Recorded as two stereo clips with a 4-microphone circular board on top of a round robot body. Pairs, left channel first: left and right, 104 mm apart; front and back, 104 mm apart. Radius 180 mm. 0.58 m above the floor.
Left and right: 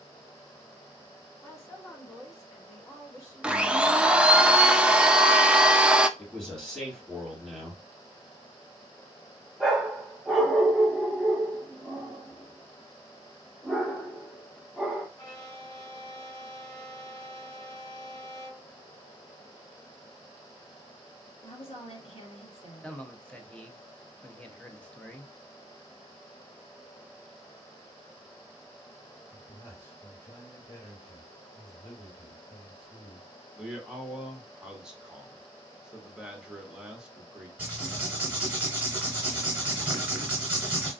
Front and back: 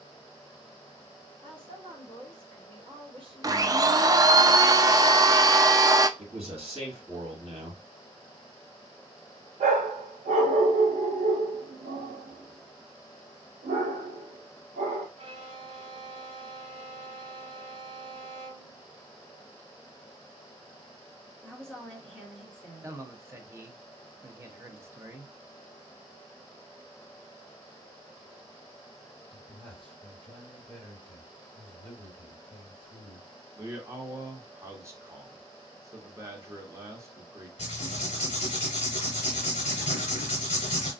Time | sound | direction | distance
1.4 | a woman speaking | 150° left | 1.7 m
3.4 | a blender | 165° right | 0.6 m
6.2 | a man speaking | 175° left | 1.7 m
9.6 | a dog barking | straight behind | 0.6 m
15.2 | a violin | 145° left | 1.8 m
21.4 | a woman speaking | 90° left | 1.9 m
22.8 | a man speaking | 155° left | 0.8 m
29.3 | a man speaking | 150° left | 1.9 m
33.6 | a man speaking | 165° right | 1.1 m
37.6 | writing | 15° right | 0.6 m